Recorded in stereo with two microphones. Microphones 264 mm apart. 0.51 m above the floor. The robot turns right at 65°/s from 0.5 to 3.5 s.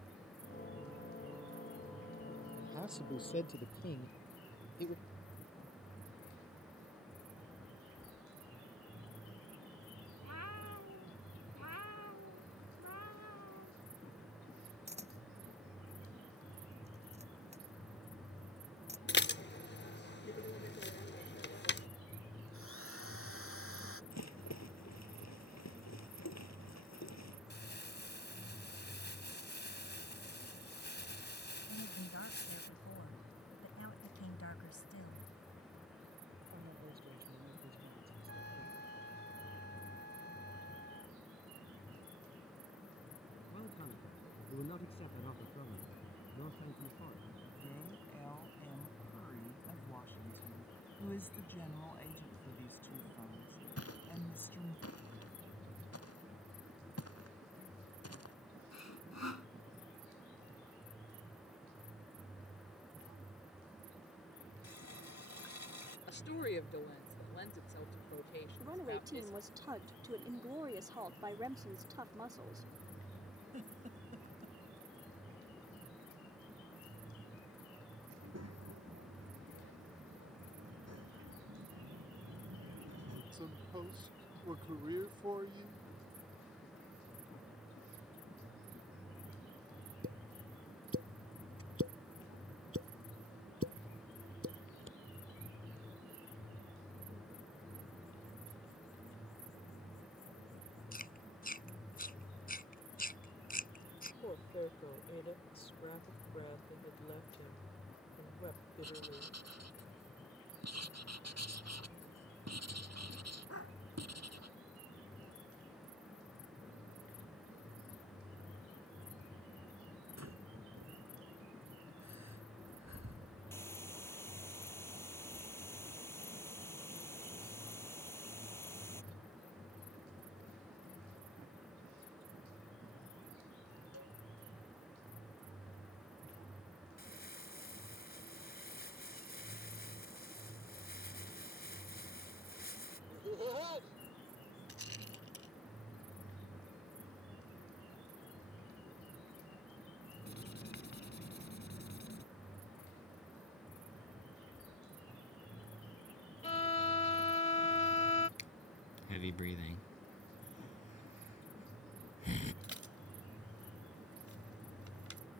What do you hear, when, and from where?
2.6 s a man speaking: 25° right (ahead or behind); by 5.0 s 35° left (ahead or behind)
10.2 s a cat meowing: 85° right
14.9 s a camera shutter: 25° right (ahead or behind)
19.1 s dishes clattering: 40° left (ahead or behind)
22.5 s a drill: 55° left (ahead or behind)
24.1 s a rattle: 80° left
27.5 s crumpling: 40° left (ahead or behind)
31.7 s a woman speaking: 60° left (ahead or behind)
36.4 s a man speaking: 35° right (ahead or behind)
38.3 s a trumpet: 70° right (ahead or behind)
43.5 s a man speaking: 20° left (ahead or behind)
47.6 s a woman speaking: 10° left (ahead or behind)
53.8 s footsteps: 60° left (ahead or behind); by 58.3 s 65° left (ahead or behind)
58.7 s sawing: 80° left
64.6 s a running tap: 80° left
66.1 s a woman speaking: 40° left (ahead or behind)
68.6 s a woman speaking: 15° right (ahead or behind)
73.5 s a giggle: 30° right (ahead or behind)
78.1 s a child speaking: 70° right (ahead or behind)
83.3 s a man speaking: 15° right (ahead or behind)
90.0 s a pop: 60° right (ahead or behind)
94.7 s scissors: 50° right (ahead or behind)
100.9 s chewing: 35° left (ahead or behind)
104.2 s a woman speaking: 20° left (ahead or behind)
108.8 s writing: 70° right (ahead or behind)
113.5 s a dog barking: 60° left (ahead or behind)
120.2 s breathing: 80° right
123.5 s a hiss: 10° left (ahead or behind)
133.9 s a cowbell: 75° right (ahead or behind)
137.0 s crumpling: 35° left (ahead or behind)
143.1 s laughter: 20° right (ahead or behind)
144.7 s a rattle: 55° right (ahead or behind)
150.2 s writing: 40° left (ahead or behind)
156.4 s a violin: 25° left (ahead or behind)
158.4 s breathing: 30° left (ahead or behind)
162.6 s dishes clattering: 60° right (ahead or behind)